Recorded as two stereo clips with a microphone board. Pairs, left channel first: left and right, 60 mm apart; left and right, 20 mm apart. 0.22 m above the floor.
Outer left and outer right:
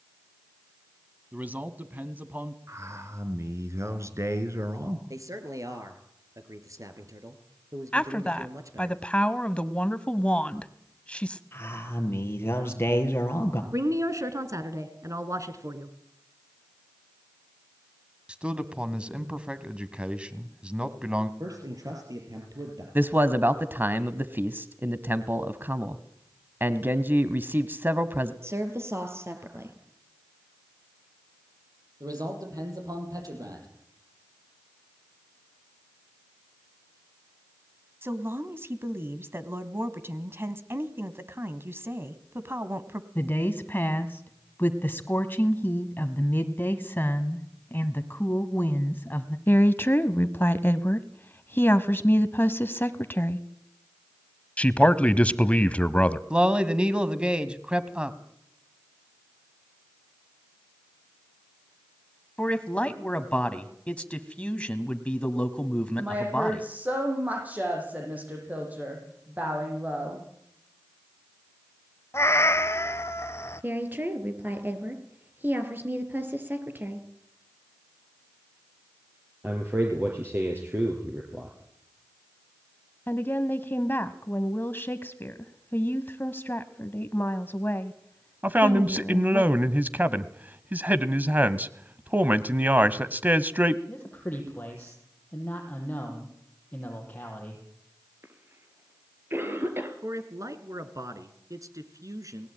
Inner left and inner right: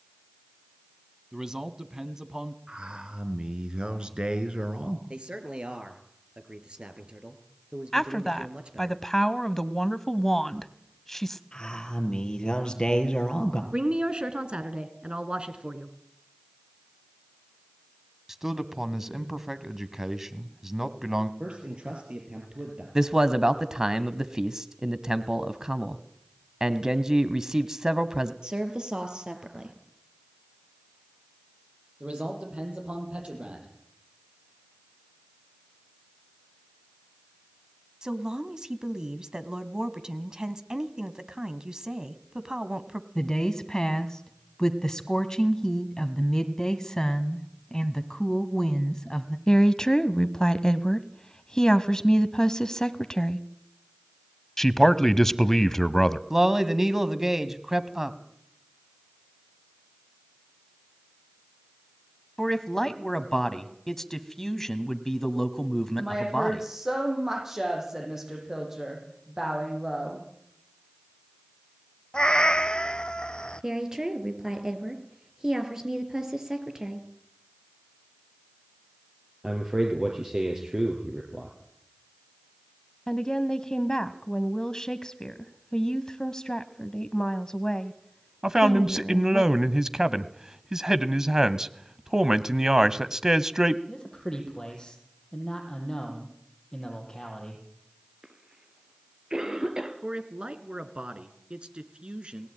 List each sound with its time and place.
1.3 s a man speaking: 30° right (ahead or behind), 1.9 m
2.7 s a man speaking: 50° right (ahead or behind), 3 m
5.1 s a man speaking: 65° right (ahead or behind), 4 m
7.9 s a woman speaking: 20° left (ahead or behind), 1.1 m
11.5 s a man speaking: 40° left (ahead or behind), 4.5 m
13.7 s a woman speaking: 60° right (ahead or behind), 2.5 m
18.3 s a man speaking: 20° right (ahead or behind), 1.9 m
21.4 s a man speaking: 75° right (ahead or behind), 5 m
22.9 s a man speaking: 35° right (ahead or behind), 1.3 m
28.4 s a woman speaking: 45° right (ahead or behind), 4 m
32.0 s a man speaking: 75° right (ahead or behind), 9 m
38.0 s a woman speaking: 40° right (ahead or behind), 1.8 m
43.1 s a woman speaking: 35° left (ahead or behind), 1.5 m
49.5 s a woman speaking: 35° left (ahead or behind), 1.1 m
54.6 s a man speaking: 20° left (ahead or behind), 1.0 m
56.3 s a man speaking: 15° right (ahead or behind), 1.7 m
62.4 s a man speaking: 20° left (ahead or behind), 1.8 m
66.0 s a woman speaking: 25° right (ahead or behind), 9 m
72.1 s a cat meowing: 45° left (ahead or behind), 0.8 m
73.6 s a woman speaking: 30° right (ahead or behind), 4.5 m
79.4 s a man speaking: 35° right (ahead or behind), 4 m
83.1 s a woman speaking: 35° left (ahead or behind), 1.3 m
88.4 s a man speaking: 30° right (ahead or behind), 1.1 m
93.9 s a man speaking: 30° left (ahead or behind), 8 m
98.2 s a cough: 40° right (ahead or behind), 4 m
100.0 s a man speaking: 65° right (ahead or behind), 2.5 m